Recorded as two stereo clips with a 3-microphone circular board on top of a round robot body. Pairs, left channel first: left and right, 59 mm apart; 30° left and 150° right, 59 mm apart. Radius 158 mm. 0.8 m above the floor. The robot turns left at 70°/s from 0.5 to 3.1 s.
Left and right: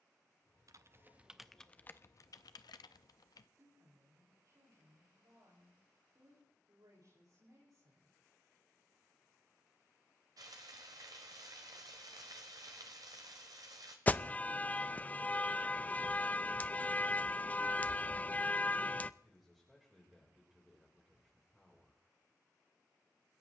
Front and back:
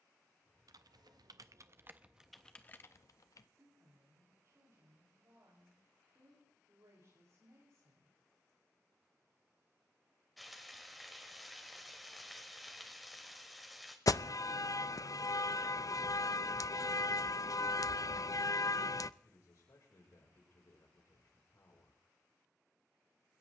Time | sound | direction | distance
0.7 | typing on a keyboard | 125° right | 0.6 m
3.6 | a woman speaking | 115° right | 5.5 m
10.4 | frying | 60° right | 0.9 m
14.1 | an alarm | 30° left | 0.6 m
19.2 | a man speaking | straight ahead | 4 m